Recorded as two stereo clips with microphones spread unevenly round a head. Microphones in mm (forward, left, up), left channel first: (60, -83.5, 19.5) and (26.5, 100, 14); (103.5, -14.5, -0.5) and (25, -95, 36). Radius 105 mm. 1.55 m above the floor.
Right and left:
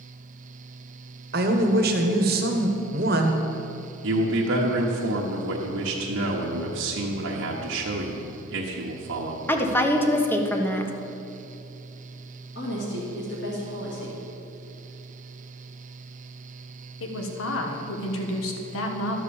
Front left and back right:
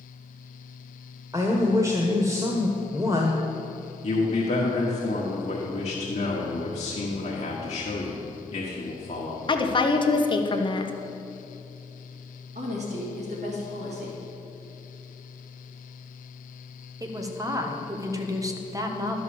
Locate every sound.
1.3 s a man speaking: 150° left, 0.9 m
4.0 s a man speaking: 80° left, 1.2 m
9.5 s a woman speaking: straight ahead, 1.2 m
12.6 s a woman speaking: 125° right, 2 m
17.0 s a woman speaking: 75° right, 1.4 m